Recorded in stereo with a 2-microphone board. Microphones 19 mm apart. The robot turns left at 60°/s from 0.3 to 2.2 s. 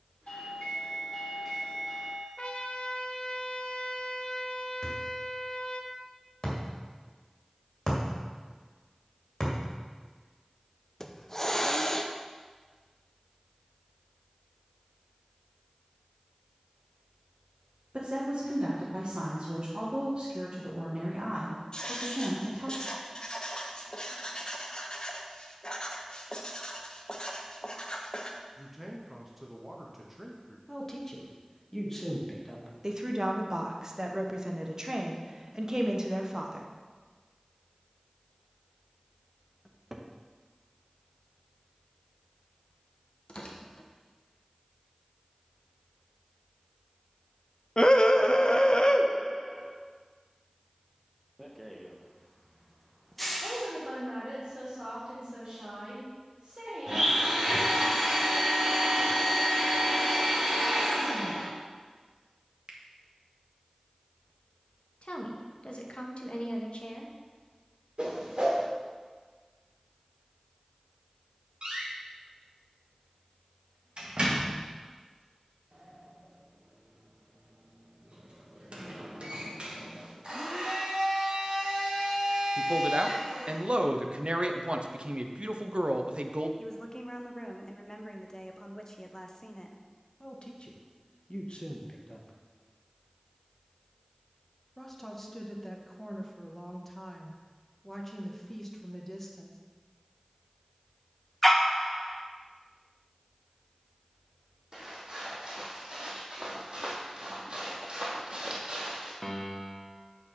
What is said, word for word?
But Zed was conducted by signs which, although obscure to the ordinary eye, were to him intelligible. Zutane comes to the water to drink. I'll teach you. You soon picked up. They threw down the box that represented a train and came into their father. Oh, little Bernadette, so soft and so shy. Say, Tell me, does it come to any other chair? He pulled it out, and lo, the canary at once became a beautiful girl with a gold... He was looking round the room and remembering the day upon which he had last seen it. I'll teach you. You soon picked up. Rostov stood at that corner for a long time, watching the feast from a distance.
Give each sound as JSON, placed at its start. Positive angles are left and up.
{"t": 0.3, "sound": "a doorbell", "azimuth_deg": 70, "distance_m": 2.0}
{"t": 2.4, "sound": "a trumpet", "side_deg": 60, "distance_m": 0.7}
{"t": 4.8, "sound": "a thud", "side_deg": 30, "distance_m": 2.0}
{"t": 11.0, "sound": "a hiss", "side_deg": 25, "distance_m": 0.5}
{"t": 17.9, "sound": "a woman speaking", "side_deg": -55, "distance_m": 1.4}
{"t": 21.7, "sound": "writing", "side_deg": 45, "distance_m": 0.8}
{"t": 28.6, "sound": "a man speaking", "side_deg": -5, "distance_m": 0.9}
{"t": 30.7, "sound": "a man speaking", "side_deg": 15, "distance_m": 1.4}
{"t": 32.8, "sound": "a woman speaking", "side_deg": -30, "distance_m": 1.0}
{"t": 39.6, "sound": "a cupboard door", "side_deg": -10, "distance_m": 0.8}
{"t": 43.3, "sound": "tearing paper", "side_deg": 60, "distance_m": 1.1}
{"t": 47.8, "sound": "a scream", "side_deg": 45, "distance_m": 0.7}
{"t": 51.4, "sound": "a rattle", "side_deg": 5, "distance_m": 0.9}
{"t": 53.4, "sound": "a woman speaking", "side_deg": -50, "distance_m": 3.0}
{"t": 56.9, "sound": "a blender", "side_deg": -20, "distance_m": 2.0}
{"t": 62.7, "sound": "a finger snap", "side_deg": -60, "distance_m": 1.1}
{"t": 65.0, "sound": "a woman speaking", "side_deg": 80, "distance_m": 1.2}
{"t": 68.0, "sound": "a whoosh", "side_deg": -55, "distance_m": 1.9}
{"t": 71.6, "sound": "a door slam", "side_deg": -55, "distance_m": 1.8}
{"t": 75.7, "sound": "a sliding door", "side_deg": -70, "distance_m": 1.5}
{"t": 80.2, "sound": "a blender", "side_deg": -50, "distance_m": 3.0}
{"t": 82.6, "sound": "a man speaking", "side_deg": -65, "distance_m": 0.7}
{"t": 86.6, "sound": "a woman speaking", "side_deg": 30, "distance_m": 0.9}
{"t": 90.2, "sound": "a man speaking", "side_deg": 60, "distance_m": 1.1}
{"t": 94.8, "sound": "a woman speaking", "side_deg": 10, "distance_m": 1.1}
{"t": 101.4, "sound": "a dog barking", "side_deg": 5, "distance_m": 1.2}
{"t": 104.7, "sound": "footsteps", "side_deg": -40, "distance_m": 3.0}
{"t": 109.2, "sound": "a piano", "side_deg": 10, "distance_m": 0.9}